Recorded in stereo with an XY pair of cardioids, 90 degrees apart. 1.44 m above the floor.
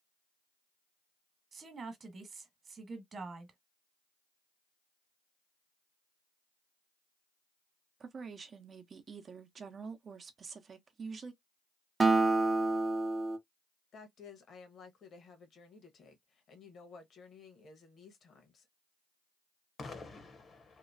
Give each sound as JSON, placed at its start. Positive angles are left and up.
{"t": 1.5, "sound": "a woman speaking", "azimuth_deg": -45, "distance_m": 1.2}
{"t": 8.0, "sound": "a woman speaking", "azimuth_deg": -50, "distance_m": 0.7}
{"t": 12.0, "sound": "a guitar", "azimuth_deg": -30, "distance_m": 0.6}
{"t": 13.9, "sound": "a woman speaking", "azimuth_deg": 60, "distance_m": 1.1}
{"t": 19.8, "sound": "an explosion", "azimuth_deg": 45, "distance_m": 0.9}